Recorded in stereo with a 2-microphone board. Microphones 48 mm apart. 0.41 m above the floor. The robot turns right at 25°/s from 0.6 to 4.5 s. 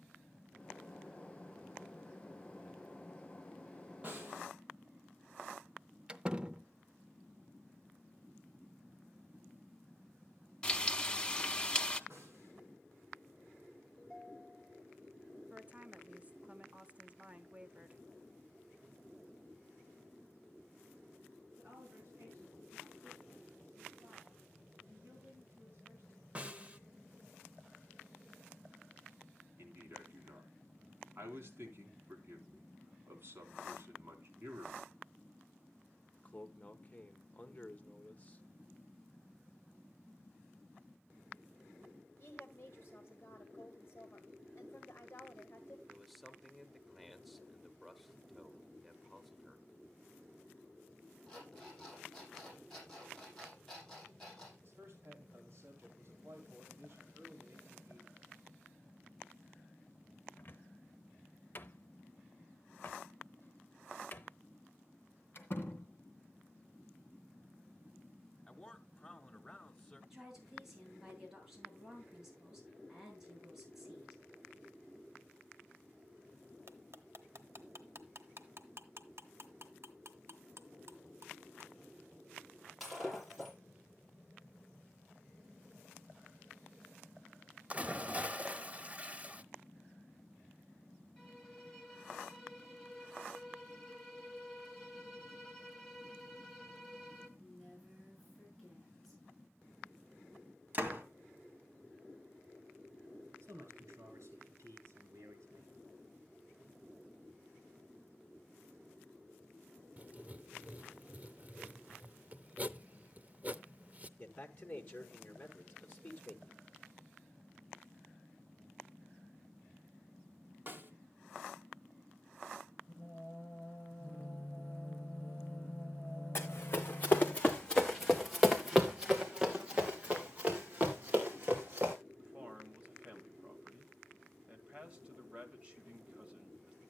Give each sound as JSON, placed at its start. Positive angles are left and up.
{"t": 4.0, "sound": "a snare drum", "side_deg": -25, "distance_m": 8.5}
{"t": 6.1, "sound": "a door slam", "side_deg": -20, "distance_m": 0.6}
{"t": 10.6, "sound": "frying", "side_deg": 20, "distance_m": 0.7}
{"t": 12.1, "sound": "a snare drum", "side_deg": -50, "distance_m": 7.0}
{"t": 14.0, "sound": "a ringtone", "side_deg": 0, "distance_m": 4.0}
{"t": 15.5, "sound": "a woman speaking", "side_deg": -30, "distance_m": 0.8}
{"t": 21.6, "sound": "a woman speaking", "side_deg": -30, "distance_m": 6.5}
{"t": 26.4, "sound": "a snare drum", "side_deg": -25, "distance_m": 1.0}
{"t": 29.6, "sound": "a man speaking", "side_deg": -45, "distance_m": 3.5}
{"t": 36.2, "sound": "a man speaking", "side_deg": 30, "distance_m": 1.0}
{"t": 42.2, "sound": "a woman speaking", "side_deg": 40, "distance_m": 1.6}
{"t": 45.9, "sound": "a man speaking", "side_deg": 0, "distance_m": 1.1}
{"t": 51.3, "sound": "an alarm clock", "side_deg": 10, "distance_m": 6.5}
{"t": 54.6, "sound": "a man speaking", "side_deg": -50, "distance_m": 2.5}
{"t": 60.4, "sound": "a cupboard door", "side_deg": 40, "distance_m": 0.6}
{"t": 65.3, "sound": "a door slam", "side_deg": 45, "distance_m": 2.5}
{"t": 68.5, "sound": "a man speaking", "side_deg": 25, "distance_m": 1.3}
{"t": 70.1, "sound": "a woman speaking", "side_deg": -10, "distance_m": 8.0}
{"t": 76.7, "sound": "cutlery clinking", "side_deg": -60, "distance_m": 1.0}
{"t": 82.8, "sound": "breaking glass", "side_deg": 0, "distance_m": 6.0}
{"t": 87.7, "sound": "a splash", "side_deg": -30, "distance_m": 0.9}
{"t": 91.2, "sound": "a violin", "side_deg": 5, "distance_m": 2.5}
{"t": 97.4, "sound": "a woman speaking", "side_deg": 0, "distance_m": 6.5}
{"t": 100.7, "sound": "a door slam", "side_deg": -35, "distance_m": 2.5}
{"t": 103.4, "sound": "a man speaking", "side_deg": -65, "distance_m": 3.0}
{"t": 110.0, "sound": "writing", "side_deg": -30, "distance_m": 0.6}
{"t": 114.2, "sound": "a man speaking", "side_deg": 25, "distance_m": 1.4}
{"t": 120.7, "sound": "a snare drum", "side_deg": -40, "distance_m": 1.6}
{"t": 122.9, "sound": "singing", "side_deg": 25, "distance_m": 5.0}
{"t": 126.3, "sound": "running footsteps", "side_deg": 50, "distance_m": 1.9}
{"t": 132.2, "sound": "a man speaking", "side_deg": -25, "distance_m": 1.9}